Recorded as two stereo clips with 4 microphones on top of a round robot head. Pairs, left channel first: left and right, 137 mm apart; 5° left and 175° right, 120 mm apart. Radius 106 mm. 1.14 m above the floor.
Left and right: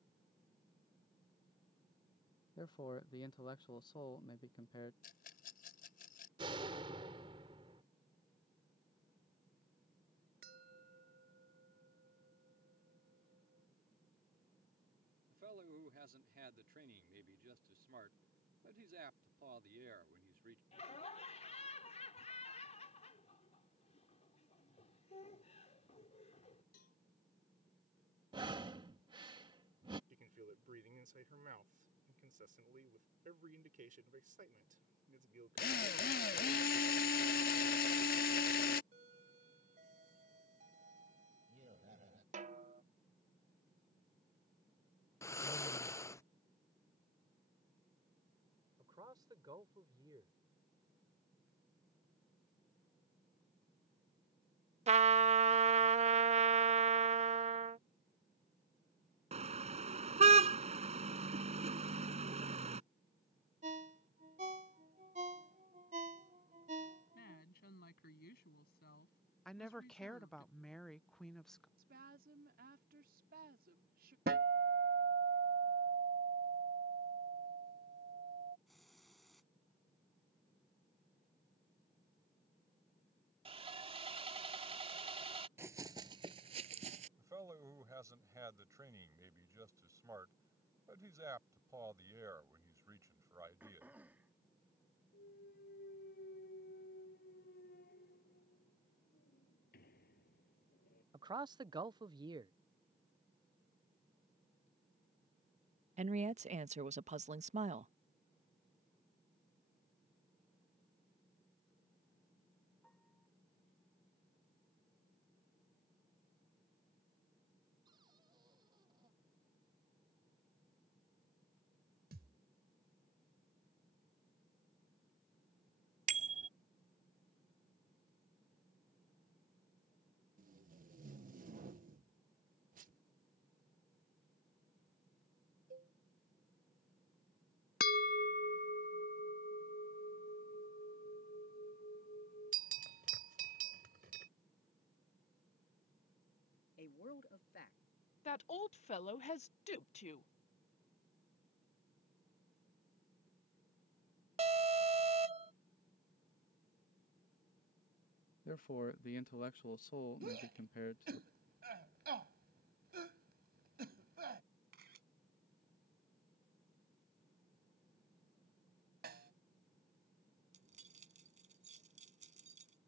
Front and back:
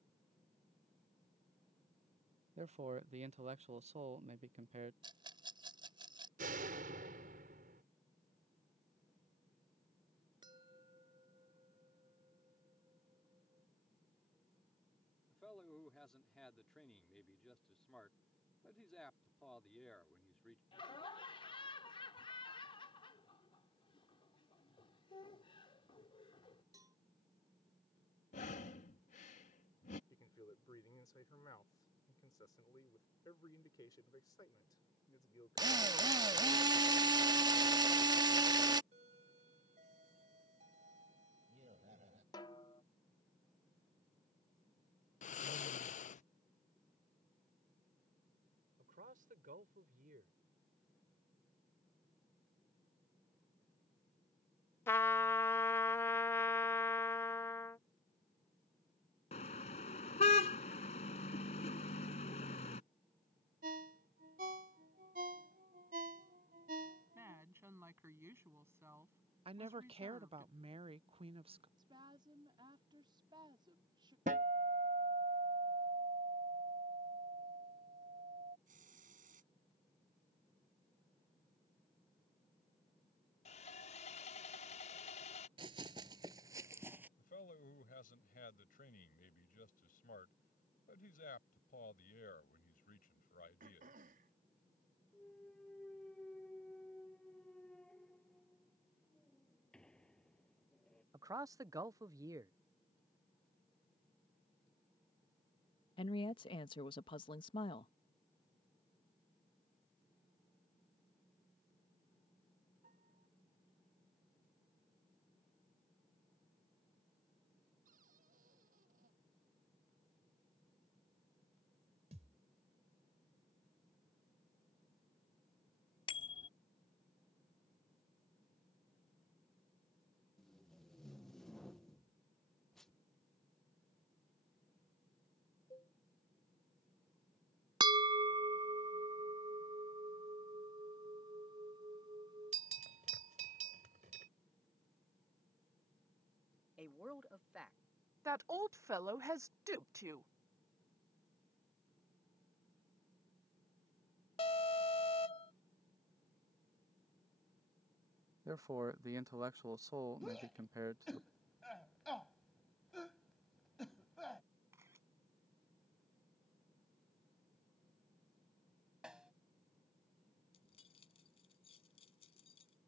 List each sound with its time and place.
2.6 s a man speaking: 155° left
5.0 s a rattle: 130° left
6.4 s a door slam: 155° right
10.4 s a bell: 115° right
15.3 s a man speaking: 85° right
20.7 s laughter: 50° left
26.7 s a cowbell: 120° left
28.3 s breathing: 35° right
30.1 s a man speaking: 65° right
35.6 s a drill: 125° left
38.9 s a doorbell: 135° right
42.3 s a snare drum: 60° right
45.2 s snoring: 20° left
48.8 s a man speaking: 160° right
54.9 s a trumpet: 65° right
59.3 s a car horn: 50° right
63.6 s a ringtone: 145° right
67.2 s a woman speaking: 115° left
69.5 s a woman speaking: 175° left
71.8 s a woman speaking: 115° right
74.3 s a guitar: 130° right
78.7 s a hiss: straight behind
83.5 s sawing: 40° right
85.6 s running footsteps: 160° right; by 87.1 s 100° right
87.2 s a man speaking: 20° right
93.6 s throat clearing: 170° right
95.1 s a clunk: 85° left
101.1 s a man speaking: 130° right
106.0 s a woman speaking: 55° right
112.8 s a piano: 175° left
117.8 s a cupboard door: 155° right
122.1 s a thud: 120° right
126.1 s a bicycle bell: 60° right
130.4 s tape being pulled: 85° right
135.7 s a cowbell: 70° right
137.8 s a bell: 130° left
142.5 s a bell: 130° right
146.8 s a man speaking: 100° left
148.2 s a woman speaking: 120° left
154.4 s an alarm: 45° right
158.4 s a man speaking: 120° left
160.2 s a shout: 85° right
164.7 s a camera shutter: 100° right
169.0 s a snare drum: 90° right
170.5 s keys jangling: 55° right